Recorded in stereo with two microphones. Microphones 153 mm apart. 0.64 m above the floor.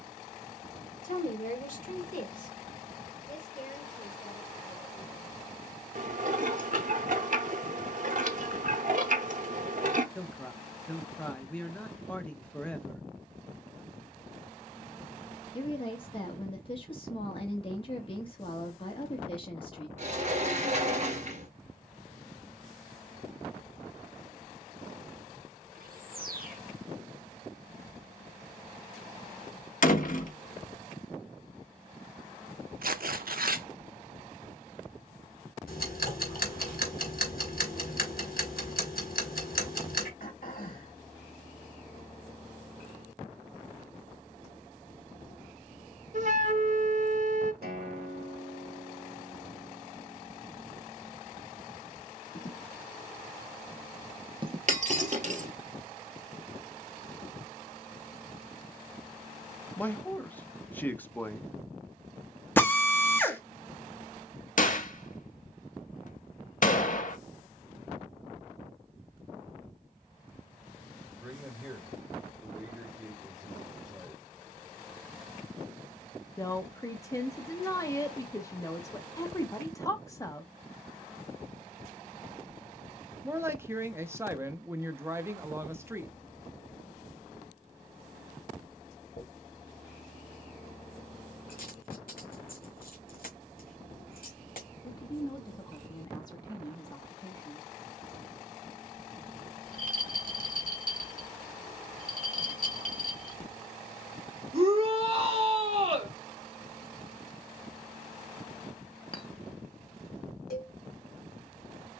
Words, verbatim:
Tell me where your strength is. This guarantees that it's right for you. Don't cry, don't cry. We are not parting forever. It relates that when the fish was small and in danger of being swallowed by other fish in a stream. My horse, she explained. Bring them here. The waiter did as he was desired. Don't pretend to deny it, because you know it's what everybody talks of. More like hearing a siren when you're driving along a street. There could be no difficulty in ascertaining his occupation.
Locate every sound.
1.0 s a woman speaking: 60° left (ahead or behind), 1.7 m
3.3 s a woman speaking: 55° left (ahead or behind), 1.7 m
6.0 s dishes clattering: 55° right (ahead or behind), 0.7 m
10.2 s a man speaking: 10° left (ahead or behind), 0.6 m
15.5 s a woman speaking: 35° left (ahead or behind), 1.0 m
20.0 s a sliding door: 50° right (ahead or behind), 1.6 m
25.8 s a bird: 70° right (ahead or behind), 0.7 m
29.8 s a door slam: 60° left (ahead or behind), 0.9 m
32.8 s tearing paper: 70° right (ahead or behind), 0.6 m
35.7 s ticking: 80° left, 3 m
40.2 s throat clearing: 65° left (ahead or behind), 3 m
46.1 s a flute: 55° right (ahead or behind), 0.9 m
47.6 s a guitar: 80° right, 1.1 m
52.4 s footsteps: 65° left (ahead or behind), 1.5 m; by 54.6 s 40° right (ahead or behind), 0.7 m
54.7 s breaking glass: 50° right (ahead or behind), 1.7 m
59.8 s a man speaking: 10° left (ahead or behind), 0.6 m
62.6 s a drill: 10° left (ahead or behind), 1.1 m
64.6 s a gunshot: 60° left (ahead or behind), 0.8 m
71.2 s a man speaking: 15° right (ahead or behind), 1.2 m
76.4 s a woman speaking: 20° left (ahead or behind), 0.6 m
83.2 s a woman speaking: 15° right (ahead or behind), 0.5 m
89.2 s a dropped coin: 70° left (ahead or behind), 2.0 m
94.8 s a woman speaking: 25° left (ahead or behind), 0.9 m
99.6 s a rattle: 60° left (ahead or behind), 1.2 m
104.5 s a shout: 40° right (ahead or behind), 2.5 m
109.1 s a clink: 35° left (ahead or behind), 0.8 m
110.5 s a cowbell: 75° left (ahead or behind), 1.5 m